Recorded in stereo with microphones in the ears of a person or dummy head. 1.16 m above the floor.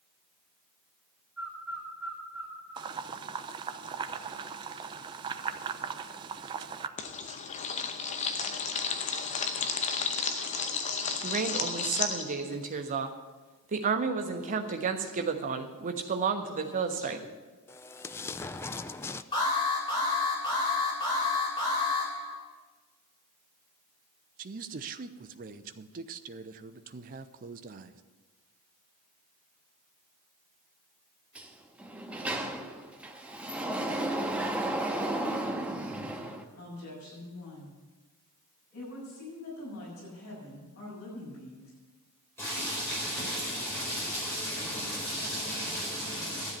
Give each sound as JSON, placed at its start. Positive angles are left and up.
{"t": 1.4, "sound": "a bird", "side_deg": -5, "distance_m": 4.5}
{"t": 2.8, "sound": "boiling", "side_deg": -30, "distance_m": 0.8}
{"t": 7.0, "sound": "frying", "side_deg": 35, "distance_m": 0.7}
{"t": 11.2, "sound": "a woman speaking", "side_deg": -45, "distance_m": 1.2}
{"t": 17.7, "sound": "an explosion", "side_deg": 10, "distance_m": 0.6}
{"t": 19.3, "sound": "an alarm", "side_deg": 25, "distance_m": 3.5}
{"t": 24.4, "sound": "a man speaking", "side_deg": -40, "distance_m": 0.7}
{"t": 31.4, "sound": "a sliding door", "side_deg": -5, "distance_m": 1.0}
{"t": 36.6, "sound": "a woman speaking", "side_deg": 50, "distance_m": 7.0}
{"t": 42.4, "sound": "boiling", "side_deg": 10, "distance_m": 5.5}